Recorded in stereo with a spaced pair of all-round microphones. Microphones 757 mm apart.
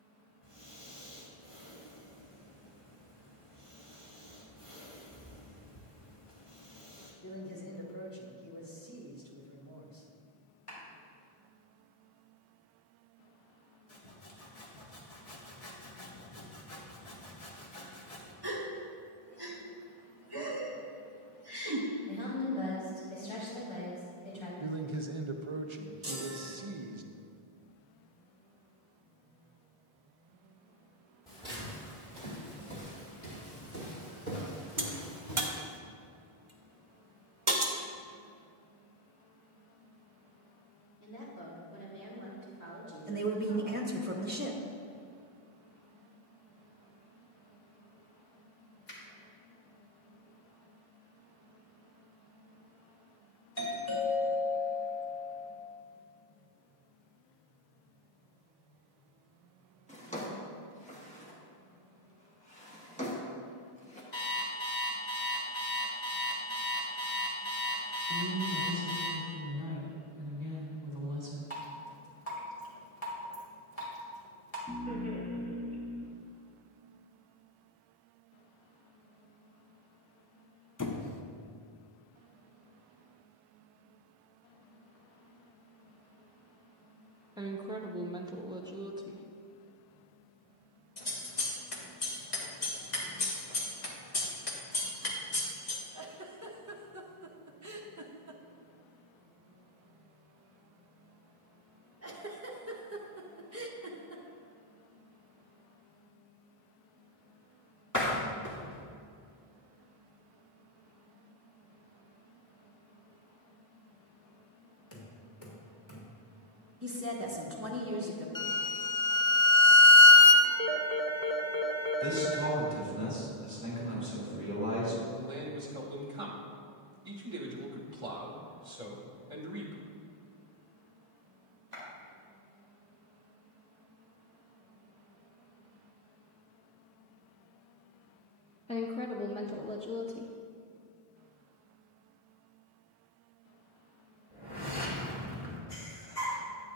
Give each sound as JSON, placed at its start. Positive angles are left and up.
{"t": 0.4, "sound": "breathing", "side_deg": 35, "distance_m": 1.7}
{"t": 7.2, "sound": "a man speaking", "side_deg": 25, "distance_m": 1.8}
{"t": 10.7, "sound": "a clap", "side_deg": 45, "distance_m": 3.5}
{"t": 13.9, "sound": "sawing", "side_deg": 55, "distance_m": 1.4}
{"t": 18.4, "sound": "a gasp", "side_deg": -30, "distance_m": 1.7}
{"t": 22.1, "sound": "a woman speaking", "side_deg": 50, "distance_m": 3.5}
{"t": 24.6, "sound": "a man speaking", "side_deg": -45, "distance_m": 0.7}
{"t": 26.0, "sound": "a chime", "side_deg": -20, "distance_m": 1.1}
{"t": 31.3, "sound": "footsteps", "side_deg": 5, "distance_m": 3.0}
{"t": 34.8, "sound": "a crack", "side_deg": -40, "distance_m": 1.1}
{"t": 41.0, "sound": "a woman speaking", "side_deg": 30, "distance_m": 3.0}
{"t": 43.1, "sound": "a woman speaking", "side_deg": -15, "distance_m": 0.8}
{"t": 48.9, "sound": "a finger snap", "side_deg": 75, "distance_m": 1.9}
{"t": 53.6, "sound": "a doorbell", "side_deg": 30, "distance_m": 2.5}
{"t": 59.9, "sound": "a drawer", "side_deg": 10, "distance_m": 1.3}
{"t": 64.1, "sound": "an alarm clock", "side_deg": 50, "distance_m": 2.5}
{"t": 68.1, "sound": "a woman speaking", "side_deg": -35, "distance_m": 2.5}
{"t": 71.5, "sound": "dripping", "side_deg": 35, "distance_m": 2.0}
{"t": 74.7, "sound": "laughter", "side_deg": 15, "distance_m": 3.5}
{"t": 80.8, "sound": "a squeak", "side_deg": 30, "distance_m": 0.6}
{"t": 87.4, "sound": "a woman speaking", "side_deg": -5, "distance_m": 0.7}
{"t": 91.0, "sound": "scissors", "side_deg": 65, "distance_m": 1.6}
{"t": 95.9, "sound": "a giggle", "side_deg": -25, "distance_m": 0.8}
{"t": 102.0, "sound": "a giggle", "side_deg": -20, "distance_m": 0.8}
{"t": 107.9, "sound": "a door slam", "side_deg": 25, "distance_m": 2.0}
{"t": 114.9, "sound": "knocking", "side_deg": 35, "distance_m": 2.0}
{"t": 116.8, "sound": "a woman speaking", "side_deg": -20, "distance_m": 1.4}
{"t": 118.3, "sound": "a violin", "side_deg": 5, "distance_m": 0.6}
{"t": 120.4, "sound": "a phone ringing", "side_deg": -55, "distance_m": 0.8}
{"t": 122.0, "sound": "a man speaking", "side_deg": 25, "distance_m": 3.0}
{"t": 125.2, "sound": "a man speaking", "side_deg": -50, "distance_m": 1.4}
{"t": 131.7, "sound": "a clap", "side_deg": 70, "distance_m": 3.0}
{"t": 138.7, "sound": "a woman speaking", "side_deg": 10, "distance_m": 0.5}
{"t": 144.3, "sound": "a whoosh", "side_deg": -35, "distance_m": 1.7}
{"t": 145.7, "sound": "breathing", "side_deg": 50, "distance_m": 3.5}